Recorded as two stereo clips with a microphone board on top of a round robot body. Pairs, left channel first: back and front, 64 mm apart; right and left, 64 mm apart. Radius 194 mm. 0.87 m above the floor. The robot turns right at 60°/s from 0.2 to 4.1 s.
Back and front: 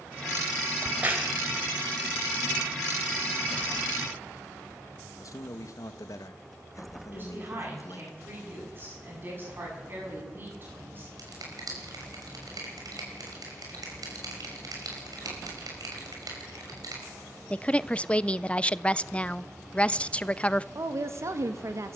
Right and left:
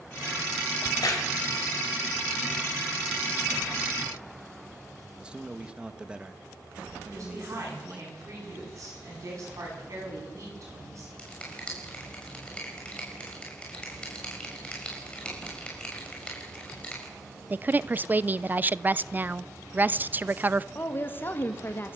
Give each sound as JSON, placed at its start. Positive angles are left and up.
{"t": 0.8, "sound": "a crack", "azimuth_deg": -80, "distance_m": 3.5}
{"t": 5.2, "sound": "a man speaking", "azimuth_deg": 165, "distance_m": 1.8}
{"t": 7.1, "sound": "a woman speaking", "azimuth_deg": 55, "distance_m": 9.5}
{"t": 11.2, "sound": "a finger snap", "azimuth_deg": -15, "distance_m": 6.0}
{"t": 17.5, "sound": "a woman speaking", "azimuth_deg": 125, "distance_m": 0.7}
{"t": 20.8, "sound": "a woman speaking", "azimuth_deg": -35, "distance_m": 2.0}